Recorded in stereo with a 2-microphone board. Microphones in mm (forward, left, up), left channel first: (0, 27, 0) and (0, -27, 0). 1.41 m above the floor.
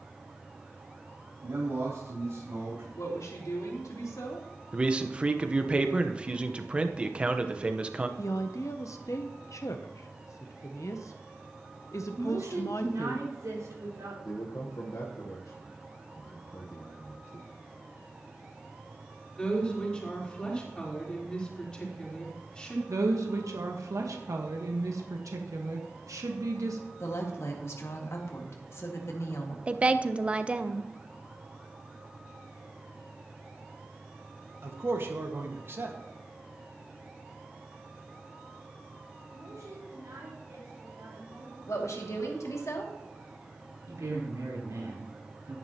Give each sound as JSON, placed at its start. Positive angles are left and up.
{"t": 1.4, "sound": "a man speaking", "side_deg": -80, "distance_m": 3.0}
{"t": 2.9, "sound": "a woman speaking", "side_deg": 85, "distance_m": 3.0}
{"t": 4.7, "sound": "a man speaking", "side_deg": -20, "distance_m": 0.9}
{"t": 8.2, "sound": "a woman speaking", "side_deg": 70, "distance_m": 0.6}
{"t": 12.2, "sound": "a woman speaking", "side_deg": -80, "distance_m": 4.5}
{"t": 14.2, "sound": "a man speaking", "side_deg": 75, "distance_m": 1.1}
{"t": 19.4, "sound": "a woman speaking", "side_deg": 15, "distance_m": 3.5}
{"t": 22.9, "sound": "a woman speaking", "side_deg": -80, "distance_m": 1.3}
{"t": 27.0, "sound": "a woman speaking", "side_deg": 55, "distance_m": 1.9}
{"t": 29.7, "sound": "a woman speaking", "side_deg": -20, "distance_m": 0.6}
{"t": 34.6, "sound": "a man speaking", "side_deg": -45, "distance_m": 1.5}
{"t": 39.3, "sound": "a woman speaking", "side_deg": -75, "distance_m": 4.5}
{"t": 41.7, "sound": "a woman speaking", "side_deg": 70, "distance_m": 2.0}
{"t": 43.9, "sound": "a man speaking", "side_deg": -75, "distance_m": 3.5}